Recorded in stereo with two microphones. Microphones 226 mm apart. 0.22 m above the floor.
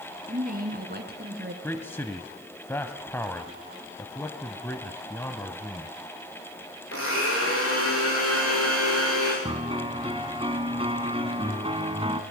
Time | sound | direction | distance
0.3 | a woman speaking | 35° right (ahead or behind) | 2.5 m
1.6 | a man speaking | 10° left (ahead or behind) | 1.0 m
6.9 | a blender | 85° left | 8 m
9.4 | a piano | 25° right (ahead or behind) | 1.6 m